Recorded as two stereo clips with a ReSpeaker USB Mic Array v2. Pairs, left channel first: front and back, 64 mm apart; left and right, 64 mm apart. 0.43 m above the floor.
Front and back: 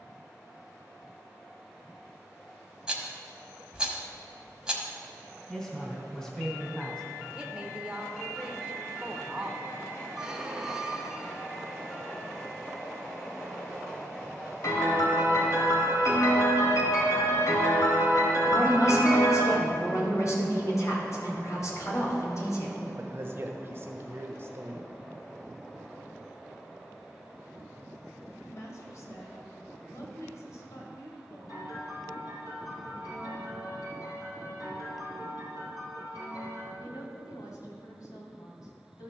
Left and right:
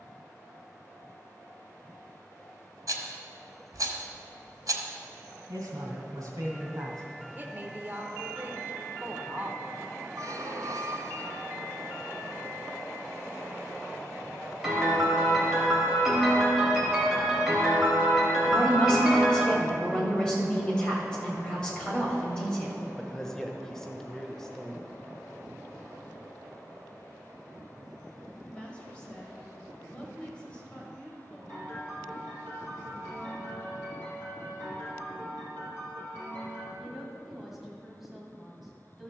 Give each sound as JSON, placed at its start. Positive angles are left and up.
{"t": 2.9, "sound": "a rattle", "azimuth_deg": -105, "distance_m": 1.2}
{"t": 5.5, "sound": "a man speaking", "azimuth_deg": -80, "distance_m": 2.5}
{"t": 7.4, "sound": "a woman speaking", "azimuth_deg": -120, "distance_m": 0.9}
{"t": 10.2, "sound": "a squeak", "azimuth_deg": -100, "distance_m": 0.7}
{"t": 14.6, "sound": "a piano", "azimuth_deg": -5, "distance_m": 2.5}
{"t": 18.4, "sound": "a woman speaking", "azimuth_deg": 15, "distance_m": 2.5}
{"t": 23.0, "sound": "a man speaking", "azimuth_deg": 165, "distance_m": 1.0}
{"t": 28.4, "sound": "a woman speaking", "azimuth_deg": 20, "distance_m": 2.0}
{"t": 31.5, "sound": "a piano", "azimuth_deg": 30, "distance_m": 3.5}
{"t": 36.8, "sound": "a woman speaking", "azimuth_deg": -5, "distance_m": 2.0}